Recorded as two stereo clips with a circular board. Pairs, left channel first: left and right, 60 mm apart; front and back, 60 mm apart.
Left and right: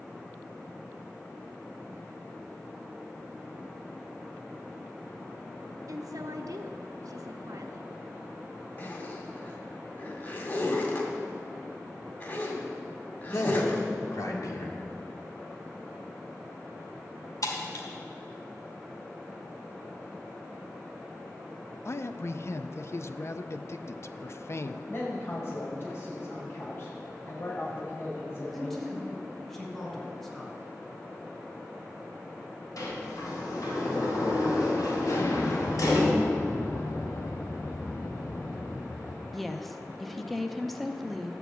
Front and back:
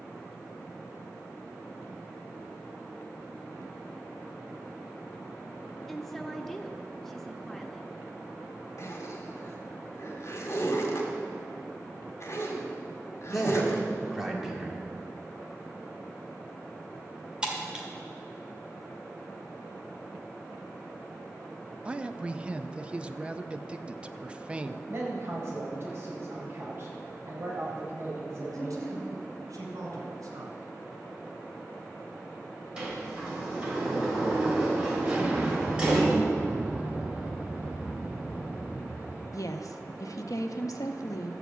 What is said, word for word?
And so I do, she said quietly. cried Peter. I apprehend that he is rather addicted to profane. Ned and Constable took seats on the couch, and right off the handle of the examination, she faltered and stopped. Yes, if he gave himself leave.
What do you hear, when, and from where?
5.9 s a woman speaking: 85° right, 1.0 m
8.8 s a zipper: 35° left, 2 m
13.3 s a man speaking: 95° left, 2 m
17.4 s breaking glass: 105° left, 1.8 m
21.9 s a man speaking: 110° left, 0.5 m
24.9 s a man speaking: 135° left, 4.5 m
28.5 s a man speaking: 175° left, 3.5 m
32.8 s a sliding door: 110° left, 3.5 m
35.0 s an explosion: 115° left, 1.2 m
39.3 s a woman speaking: straight ahead, 0.7 m